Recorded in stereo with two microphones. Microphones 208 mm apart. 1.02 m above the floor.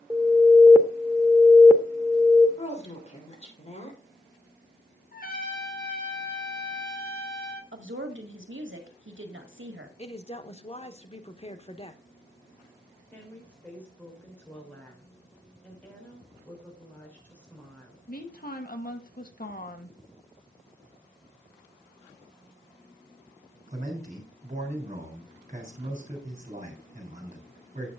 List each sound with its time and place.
0.1 s an alarm: 10° right (ahead or behind), 0.8 m
2.6 s a woman speaking: 35° left (ahead or behind), 3.5 m
5.1 s a trumpet: 50° left (ahead or behind), 2.5 m
7.7 s a woman speaking: 80° right, 1.9 m
10.0 s a woman speaking: 30° left (ahead or behind), 1.0 m
13.1 s a woman speaking: 10° left (ahead or behind), 3 m
18.1 s a woman speaking: 50° left (ahead or behind), 1.3 m
23.7 s a man speaking: 40° right (ahead or behind), 3.5 m